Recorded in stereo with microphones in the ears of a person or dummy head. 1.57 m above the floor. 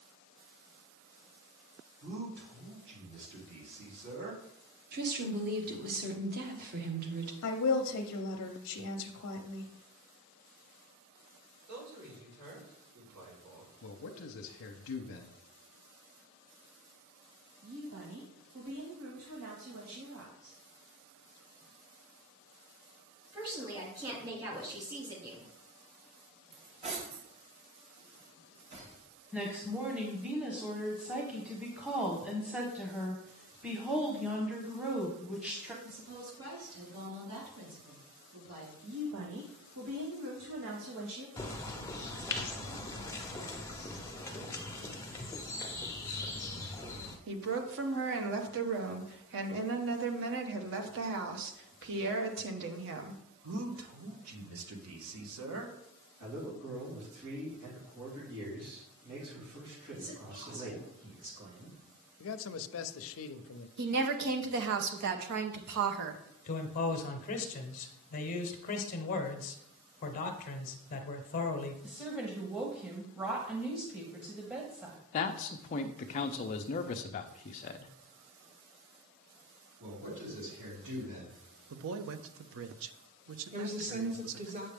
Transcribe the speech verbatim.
Who told you, Mister Deasy, sir? Tristram believed it was certain death for him to return. I will take your letter, she answered quietly. Those are easy terms, replied Paul. Well, what does this hare do then? You, Bunny, will be in the room to announce you when she arrives. Personally, I can't make out what she sees in you. Next morning, Venus ordered Psyche to be called and said to her, "Behold yonder grove, which struck..." Suppose Christ had gone on that principle, replied, "You, Bunny, will be in the room to announce her when she..." He broke from her and left the room, and in another minute had left the house, Pierre attending him. Who told you, Mister Deasy, sir? A little girl with three and a quarter years makes her first trip across the lake, he exclaimed. We got some asbestos sheeting from the... He never came to the house without trying to paw her. To impose on Christians, they used Christian words for doctrines that were thoroughly... The servant who woke him brought a newspaper to the bedside. That's the point the council is nervous about, he said. Well, what does this hare do then? The boy went to the bridge, which... There's a sense of exact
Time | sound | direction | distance
2.0 | a man speaking | 60° right (ahead or behind) | 3 m
4.9 | a woman speaking | 55° right (ahead or behind) | 1.6 m
7.4 | a woman speaking | 70° left (ahead or behind) | 0.7 m
11.7 | a man speaking | 85° right | 4 m
13.8 | a man speaking | 60° left (ahead or behind) | 0.7 m
17.6 | a woman speaking | 75° right (ahead or behind) | 1.6 m
23.3 | a woman speaking | 20° right (ahead or behind) | 2 m
26.5 | cutlery clinking | 30° right (ahead or behind) | 1.2 m
29.3 | a woman speaking | 5° right (ahead or behind) | 1.1 m
35.8 | a woman speaking | 80° right | 4 m
38.8 | a woman speaking | 75° right (ahead or behind) | 1.2 m
41.4 | a bird | 20° left (ahead or behind) | 0.8 m
47.3 | a woman speaking | 65° right (ahead or behind) | 1.1 m
53.4 | a man speaking | 80° right | 1.4 m
56.2 | a man speaking | 85° right | 4 m
60.0 | a man speaking | 45° right (ahead or behind) | 2 m
62.2 | a man speaking | 70° left (ahead or behind) | 0.6 m
63.8 | a woman speaking | 55° right (ahead or behind) | 0.9 m
66.5 | a man speaking | 45° left (ahead or behind) | 0.9 m
71.8 | a woman speaking | 20° right (ahead or behind) | 1.3 m
75.1 | a man speaking | 35° left (ahead or behind) | 0.5 m
79.8 | a man speaking | 65° right (ahead or behind) | 3 m
81.7 | a man speaking | 70° right (ahead or behind) | 0.7 m
83.5 | a woman speaking | 40° right (ahead or behind) | 1.4 m